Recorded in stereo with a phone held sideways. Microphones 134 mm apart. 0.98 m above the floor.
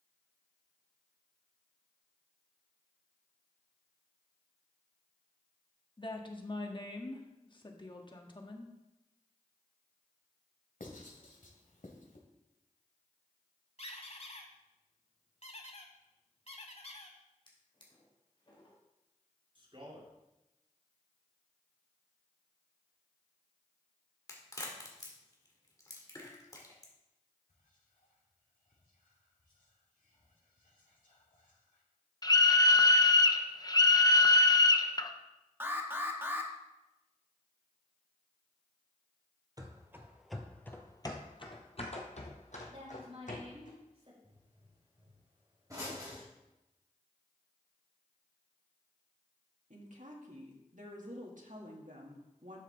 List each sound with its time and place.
6.0 s a woman speaking: 35° left (ahead or behind), 1.4 m
10.8 s writing: 75° left (ahead or behind), 1.7 m
13.8 s a squeak: 50° left (ahead or behind), 1.4 m
17.5 s a drawer: 40° left (ahead or behind), 2.5 m
19.6 s a man speaking: 40° right (ahead or behind), 3 m
24.3 s a crack: 25° left (ahead or behind), 1.9 m
27.5 s whispering: 80° left, 2.5 m
32.2 s a scream: 30° left (ahead or behind), 0.8 m
35.6 s an alarm: 15° right (ahead or behind), 1.1 m
39.6 s running footsteps: 30° right (ahead or behind), 1.4 m; by 43.7 s 70° left (ahead or behind), 3.5 m
42.7 s a woman speaking: 45° right (ahead or behind), 4 m
44.2 s a pop: 25° right (ahead or behind), 5.5 m
49.7 s a woman speaking: 70° right (ahead or behind), 1.9 m